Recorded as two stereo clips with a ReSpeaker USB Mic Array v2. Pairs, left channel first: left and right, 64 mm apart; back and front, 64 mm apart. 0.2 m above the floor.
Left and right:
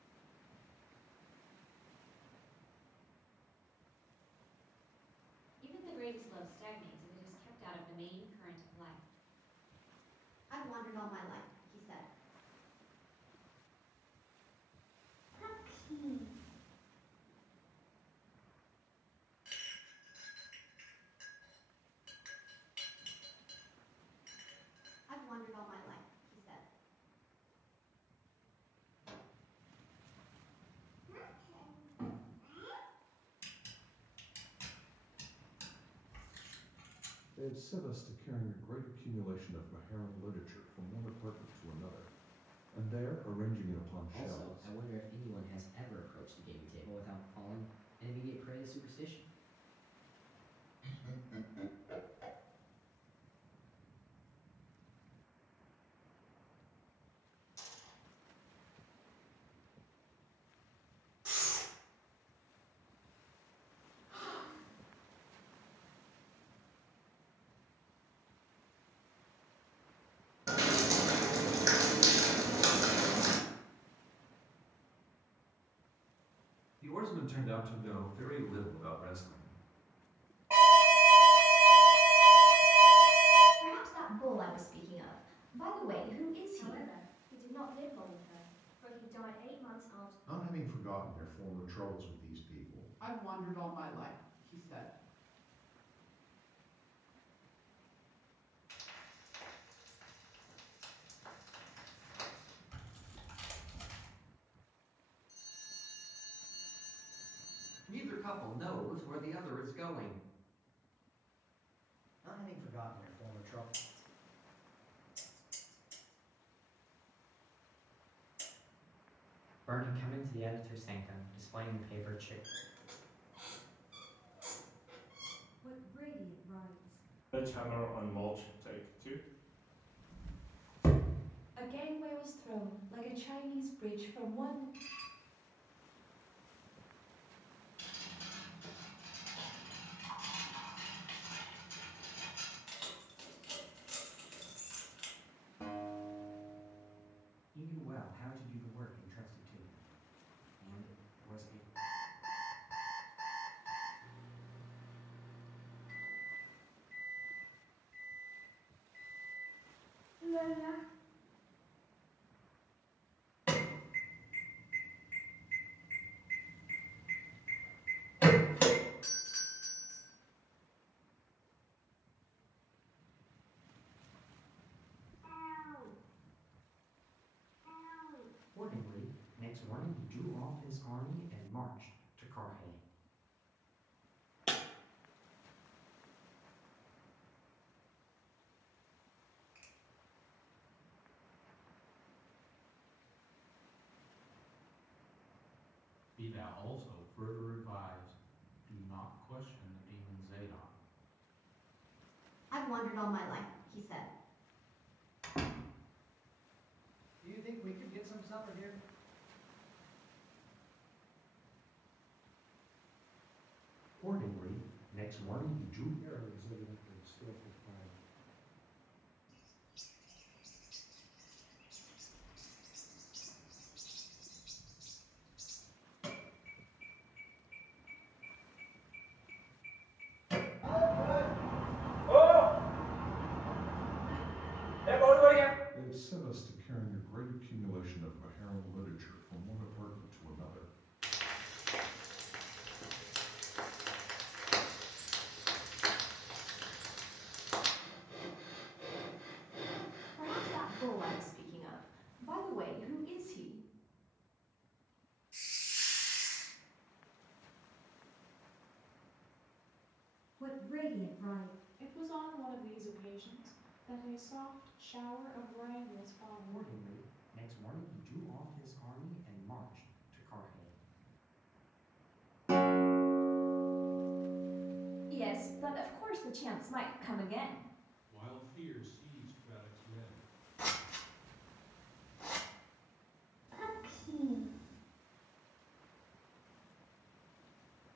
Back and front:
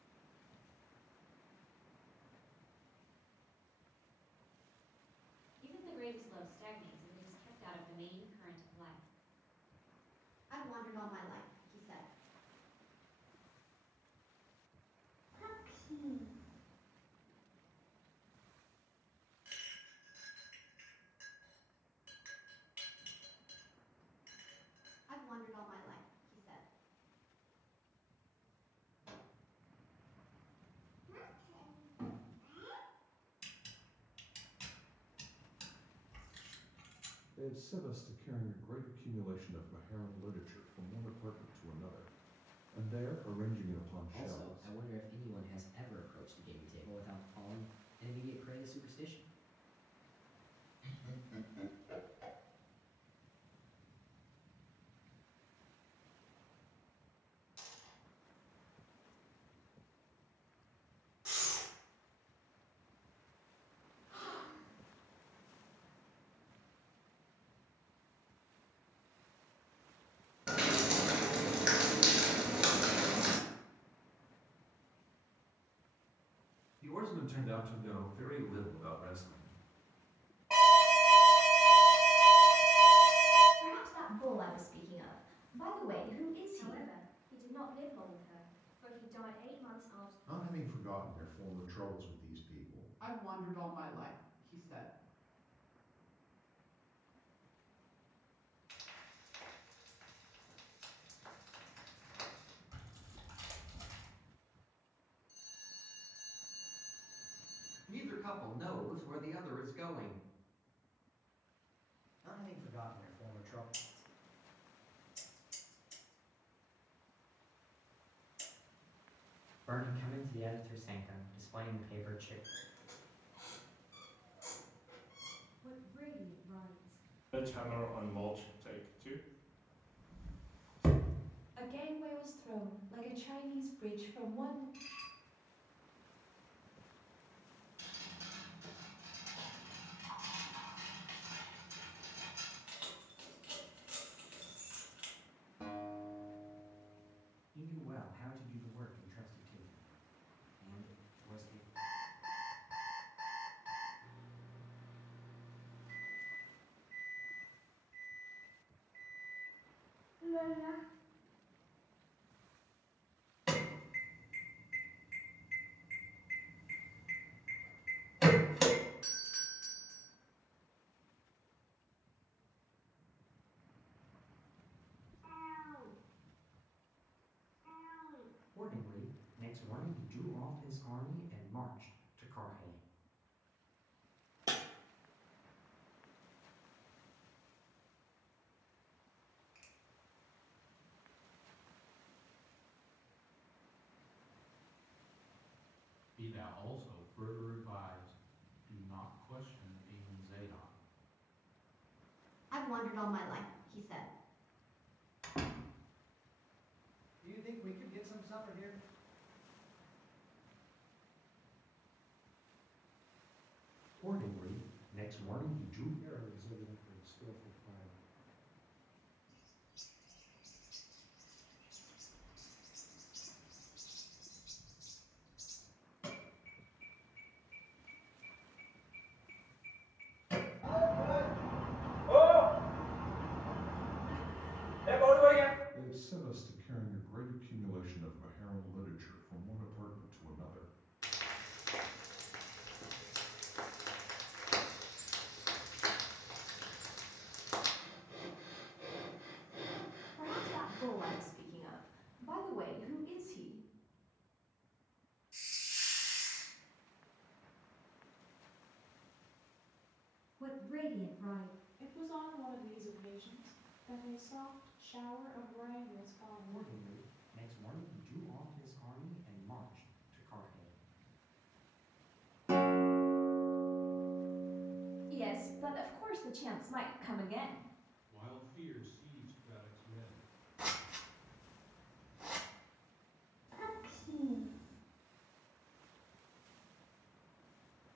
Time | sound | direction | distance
5.6 | a woman speaking | 25° left | 1.8 m
10.5 | a woman speaking | 135° left | 1.0 m
15.3 | a child speaking | 40° left | 1.5 m
19.4 | a clink | 25° right | 0.7 m
25.1 | a woman speaking | 110° left | 1.8 m
29.1 | a microwave | 10° right | 1.3 m
31.1 | a child speaking | 40° right | 1.0 m
33.4 | a camera shutter | 100° left | 1.9 m
37.4 | a man speaking | 45° left | 1.1 m
44.1 | a man speaking | 55° left | 1.5 m
50.8 | laughter | 85° left | 1.8 m
57.6 | a dropped coin | 110° left | 0.9 m
61.2 | breathing | 55° right | 1.7 m
64.1 | a gasp | 150° left | 1.1 m
70.5 | dripping | 75° right | 0.5 m
76.8 | a man speaking | 10° right | 1.7 m
80.5 | an alarm | 85° right | 0.9 m
83.6 | a woman speaking | 165° right | 1.6 m
86.6 | a man speaking | 80° left | 1.7 m
90.3 | a man speaking | 20° left | 1.7 m
93.0 | a woman speaking | 80° left | 1.9 m
98.7 | frying | 85° left | 1.4 m
102.7 | tearing paper | 15° left | 1.1 m
105.3 | a bell | 110° left | 0.6 m
107.9 | a woman speaking | 50° left | 1.4 m
112.2 | a man speaking | 75° right | 1.1 m
113.7 | scissors | 105° left | 1.5 m
119.7 | a man speaking | 5° left | 1.1 m
122.4 | a squeak | 155° right | 0.6 m
125.6 | a woman speaking | 35° left | 1.6 m
127.3 | hammering | 95° left | 0.6 m
131.6 | a woman speaking | 125° left | 1.0 m
134.7 | dishes clattering | 110° left | 0.7 m
137.8 | dripping | 40° left | 0.9 m
142.7 | keys jangling | 10° left | 0.6 m
145.6 | a guitar | 55° left | 1.0 m
147.5 | a man speaking | 90° left | 1.1 m
151.8 | an alarm clock | 55° left | 0.9 m
154.0 | a microwave | 170° right | 0.9 m
160.2 | a child speaking | 155° left | 0.7 m
163.5 | an alarm | 90° left | 0.7 m
169.0 | a doorbell | 70° left | 1.7 m
175.1 | a cat meowing | 105° left | 1.1 m
178.6 | a man speaking | 145° left | 1.2 m
184.5 | breaking glass | 10° left | 0.7 m
189.6 | a finger snap | 60° right | 0.8 m
196.2 | a man speaking | 100° left | 2.0 m
202.5 | a woman speaking | 95° left | 1.9 m
205.2 | a door slam | 135° left | 0.7 m
207.2 | a man speaking | 50° left | 1.8 m
214.0 | a man speaking | 115° left | 1.1 m
216.0 | a man speaking | 70° left | 1.2 m
219.3 | a bird | 175° right | 0.9 m
226.0 | an alarm | 175° right | 1.8 m
230.6 | a shout | 130° right | 1.0 m
235.7 | a man speaking | 10° left | 1.1 m
241.0 | frying | 170° right | 0.6 m
247.8 | breathing | 35° left | 1.4 m
250.2 | a woman speaking | 170° left | 1.3 m
255.3 | a hiss | 120° left | 1.1 m
260.4 | a woman speaking | 100° left | 1.6 m
261.8 | a woman speaking | straight behind | 1.4 m
266.5 | a man speaking | 20° left | 1.0 m
272.5 | a guitar | 40° right | 0.5 m
275.1 | a woman speaking | 35° left | 1.0 m
278.1 | a man speaking | straight ahead | 1.1 m
280.6 | scissors | 50° left | 0.9 m
283.5 | a child speaking | 130° right | 1.0 m